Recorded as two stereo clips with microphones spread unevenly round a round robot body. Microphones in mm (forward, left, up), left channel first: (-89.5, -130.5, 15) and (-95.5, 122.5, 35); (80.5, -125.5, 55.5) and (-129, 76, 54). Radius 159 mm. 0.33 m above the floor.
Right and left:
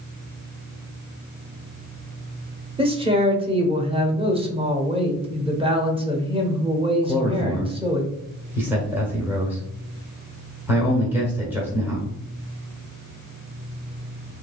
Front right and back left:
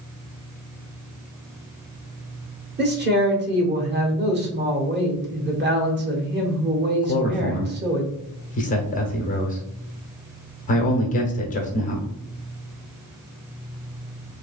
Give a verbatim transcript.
This charity will have no small weight in the balance of Him who weighs merit so... he said as he rose. I only guessed it just now.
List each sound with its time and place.
2.8 s a man speaking: 155° left, 1.2 m
7.0 s a man speaking: 5° left, 1.1 m